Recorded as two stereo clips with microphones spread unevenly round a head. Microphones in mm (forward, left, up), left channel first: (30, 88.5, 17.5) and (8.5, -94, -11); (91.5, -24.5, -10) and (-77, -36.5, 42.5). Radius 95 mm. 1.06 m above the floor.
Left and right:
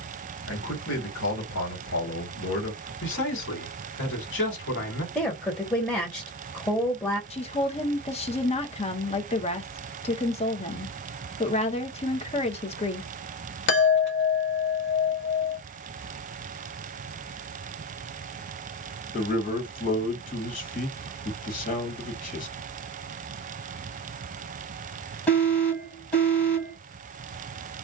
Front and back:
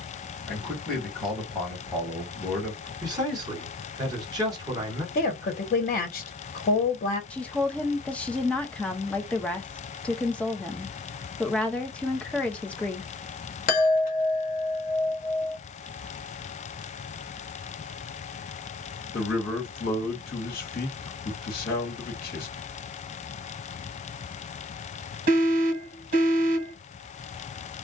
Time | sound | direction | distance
0.5 | a man speaking | 80° left | 1.5 m
3.0 | a man speaking | 105° left | 1.5 m
5.2 | a woman speaking | straight ahead | 1.1 m
7.3 | a woman speaking | 45° left | 0.7 m
13.7 | a chime | 55° left | 1.0 m
19.1 | a man speaking | 35° left | 1.6 m
25.3 | an alarm | 175° left | 1.4 m